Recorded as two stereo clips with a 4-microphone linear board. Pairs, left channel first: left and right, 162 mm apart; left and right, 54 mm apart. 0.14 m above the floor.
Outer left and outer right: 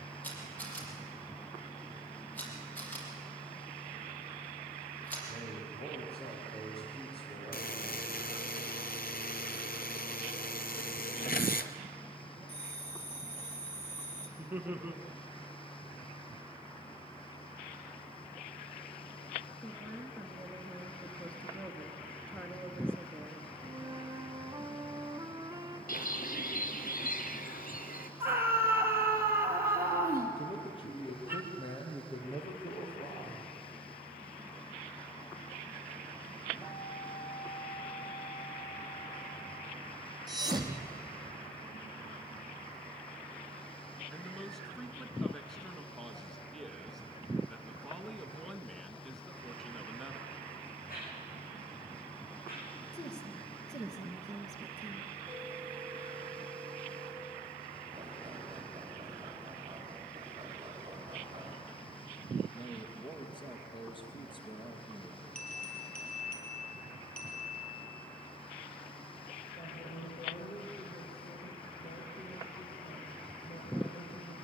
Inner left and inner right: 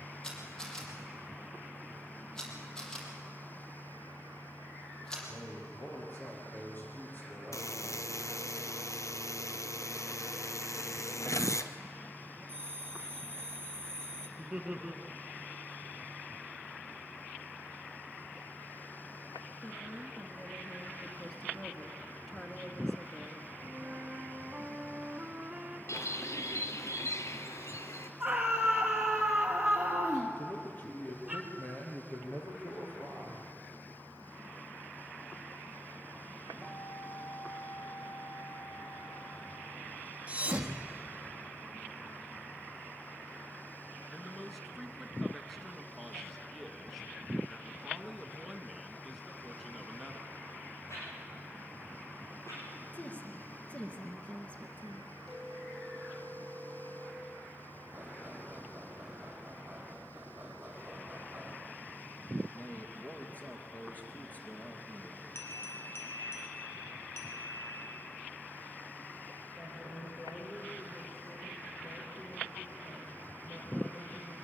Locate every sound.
0.2 s a camera shutter: 10° left (ahead or behind), 5 m
5.3 s a man speaking: 35° left (ahead or behind), 7 m
7.5 s a buzzer: 70° left (ahead or behind), 0.9 m
12.5 s a bell: 15° left (ahead or behind), 2.5 m
14.4 s laughter: 10° right (ahead or behind), 1.2 m
19.6 s a woman speaking: 10° left (ahead or behind), 2 m
23.6 s a flute: 25° right (ahead or behind), 0.8 m
25.9 s a bird: 65° left (ahead or behind), 1.2 m
28.2 s a scream: 15° right (ahead or behind), 2.5 m
30.4 s a man speaking: 35° left (ahead or behind), 3.5 m
36.6 s a guitar: 50° left (ahead or behind), 8 m
40.3 s a thud: 25° right (ahead or behind), 2 m
44.1 s a man speaking: centre (ahead or behind), 1.4 m
50.9 s a whoosh: 65° left (ahead or behind), 8 m
52.9 s a woman speaking: 25° left (ahead or behind), 2 m
55.3 s a phone ringing: 10° left (ahead or behind), 5 m
57.9 s knocking: 25° right (ahead or behind), 4.5 m
62.5 s a man speaking: 30° left (ahead or behind), 3 m
65.3 s a bell: 55° left (ahead or behind), 4.5 m
69.5 s a woman speaking: 45° left (ahead or behind), 4 m